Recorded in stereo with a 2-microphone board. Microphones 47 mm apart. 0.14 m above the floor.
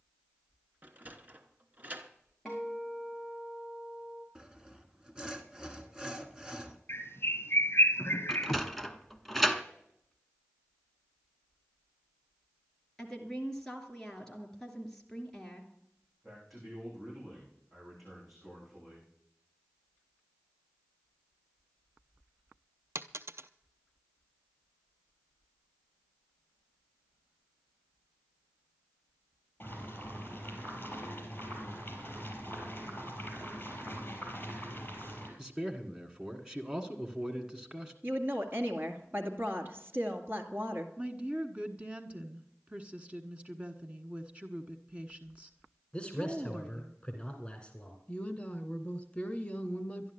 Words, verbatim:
As it rings softly out on the pleasant spring air. Back to the old riddling, I returned scornfully. To spare him, therefore, she also avoided discussion. You would know it anywhere, by the broad, still, black water. My dear good Danton, persisted Mister Bethany with cherubic patience. This rest, however, could not last long. You and I were both very young when my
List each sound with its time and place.
0.8 s a sliding door: 35° right (ahead or behind), 1.1 m
2.5 s a guitar: 10° left (ahead or behind), 4.5 m
4.3 s sawing: 15° right (ahead or behind), 1.0 m
6.9 s a bird: 60° left (ahead or behind), 1.3 m
8.3 s a sliding door: centre (ahead or behind), 0.8 m
13.0 s a woman speaking: 10° left (ahead or behind), 2.5 m
16.2 s a man speaking: centre (ahead or behind), 9 m
22.9 s a dropped coin: 80° right, 0.6 m
29.6 s boiling: 40° left (ahead or behind), 4 m
35.4 s a man speaking: 15° right (ahead or behind), 1.6 m
38.0 s a woman speaking: 45° right (ahead or behind), 2 m
41.0 s a woman speaking: 25° right (ahead or behind), 1.1 m
45.9 s a man speaking: 20° left (ahead or behind), 1.6 m
48.1 s a woman speaking: 25° left (ahead or behind), 1.2 m